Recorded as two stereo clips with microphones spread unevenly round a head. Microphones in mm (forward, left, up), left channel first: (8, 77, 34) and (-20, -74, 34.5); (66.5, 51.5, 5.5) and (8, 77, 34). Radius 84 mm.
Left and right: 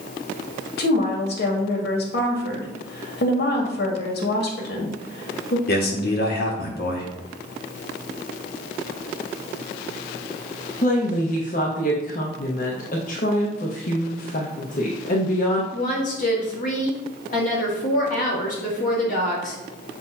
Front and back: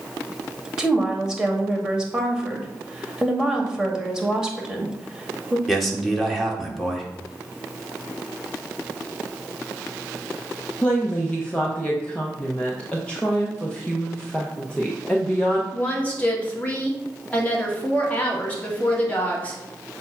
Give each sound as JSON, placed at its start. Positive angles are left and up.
{"t": 0.8, "sound": "a woman speaking", "azimuth_deg": 70, "distance_m": 1.9}
{"t": 5.7, "sound": "a man speaking", "azimuth_deg": 60, "distance_m": 1.8}
{"t": 10.8, "sound": "a woman speaking", "azimuth_deg": 40, "distance_m": 1.2}
{"t": 15.7, "sound": "a woman speaking", "azimuth_deg": 40, "distance_m": 2.0}